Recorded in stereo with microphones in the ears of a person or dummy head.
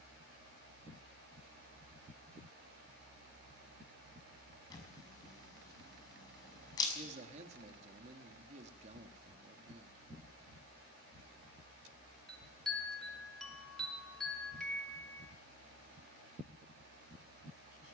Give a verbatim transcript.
He is a handsome old gentleman, and he is gone from my view.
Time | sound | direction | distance
4.7 | a camera shutter | 30° left (ahead or behind) | 5.5 m
7.0 | a man speaking | 40° right (ahead or behind) | 2.5 m
12.3 | a chime | 10° left (ahead or behind) | 2.5 m